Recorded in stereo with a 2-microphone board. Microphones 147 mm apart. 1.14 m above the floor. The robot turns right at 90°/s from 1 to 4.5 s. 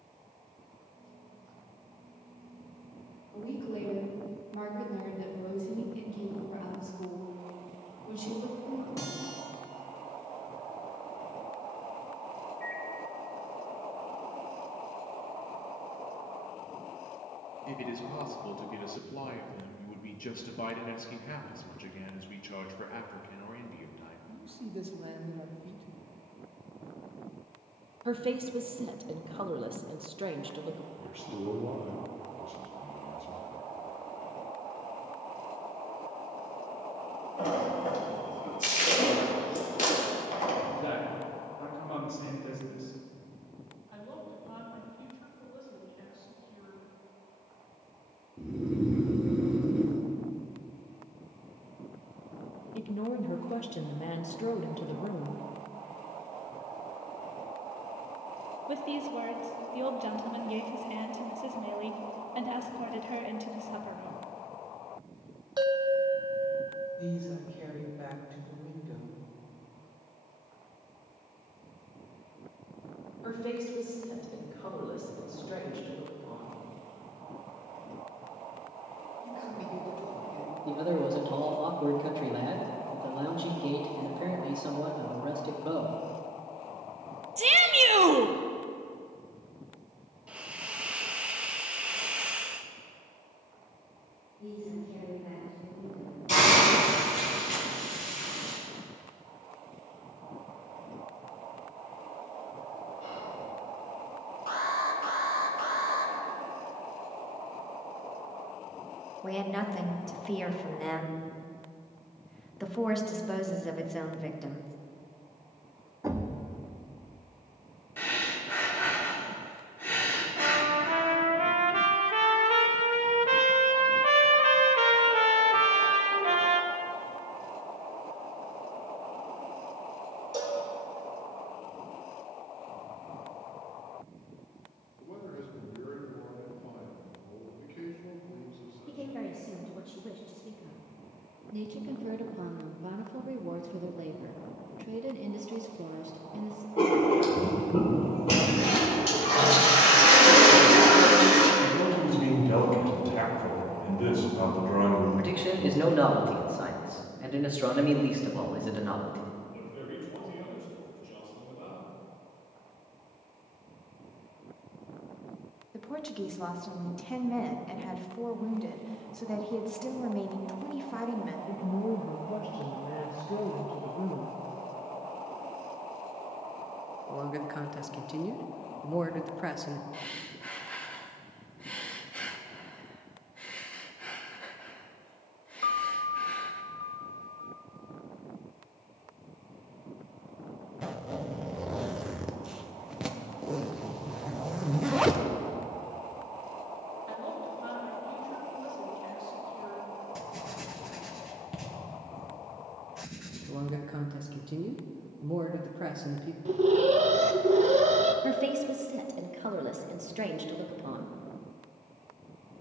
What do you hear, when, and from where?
3.3 s a woman speaking: 10° left, 2.5 m; by 8.9 s 115° left, 2.5 m
9.0 s a guitar: 25° left (ahead or behind), 1.8 m
12.6 s a microwave: 15° left (ahead or behind), 4.5 m
17.7 s a man speaking: 70° left (ahead or behind), 1.0 m
24.3 s a man speaking: 40° right (ahead or behind), 1.0 m
28.1 s a woman speaking: 40° right (ahead or behind), 0.7 m
31.0 s a man speaking: 45° right (ahead or behind), 0.9 m
37.4 s a splash: 60° left (ahead or behind), 2.5 m
40.7 s a woman speaking: 50° left (ahead or behind), 4 m
43.9 s a woman speaking: 40° left (ahead or behind), 4.5 m
48.4 s snoring: 5° right (ahead or behind), 1.0 m
52.8 s a woman speaking: 55° left (ahead or behind), 0.7 m
58.7 s a woman speaking: 50° right (ahead or behind), 0.9 m
65.6 s a bell: 30° right (ahead or behind), 0.8 m
67.0 s a woman speaking: 15° right (ahead or behind), 3.5 m
73.2 s a woman speaking: 40° left (ahead or behind), 4 m
79.2 s a man speaking: 35° right (ahead or behind), 4 m
80.7 s a man speaking: 30° right (ahead or behind), 1.6 m
87.4 s a shout: 50° right (ahead or behind), 0.5 m
90.3 s a hiss: 5° right (ahead or behind), 0.6 m
94.4 s a woman speaking: 40° left (ahead or behind), 4.5 m
96.3 s a hiss: 55° left (ahead or behind), 3.5 m
103.0 s whispering: 50° left (ahead or behind), 3 m
104.5 s an alarm: 85° left, 1.3 m
109.2 s a woman speaking: 5° left (ahead or behind), 1.1 m
116.0 s a thud: 20° right (ahead or behind), 0.8 m
118.0 s breathing: 15° left (ahead or behind), 1.1 m
120.4 s a trumpet: 50° right (ahead or behind), 0.9 m
130.3 s a cowbell: 30° right (ahead or behind), 3.5 m
135.0 s a man speaking: 60° left (ahead or behind), 2.5 m
138.9 s a woman speaking: 5° left (ahead or behind), 1.1 m
141.5 s a woman speaking: 60° right (ahead or behind), 0.7 m
146.8 s writing: 40° left (ahead or behind), 2.5 m
148.3 s a toilet flushing: 50° left (ahead or behind), 3.5 m
151.6 s a man speaking: 85° left, 3.5 m
155.2 s a man speaking: 10° right (ahead or behind), 1.6 m
159.5 s a man speaking: 90° left, 5 m
165.7 s a woman speaking: 5° left (ahead or behind), 1.1 m
171.5 s a woman speaking: 60° left (ahead or behind), 0.8 m
177.1 s a man speaking: centre (ahead or behind), 0.6 m
179.9 s breathing: 10° left (ahead or behind), 0.6 m
185.6 s a piano: 50° left (ahead or behind), 0.6 m
190.8 s a zipper: 5° right (ahead or behind), 0.7 m
197.1 s a woman speaking: 35° right (ahead or behind), 3 m
200.2 s writing: 5° right (ahead or behind), 1.4 m
203.5 s a man speaking: 35° right (ahead or behind), 0.6 m
206.4 s an alarm: 50° right (ahead or behind), 0.6 m
208.2 s a woman speaking: 55° right (ahead or behind), 0.9 m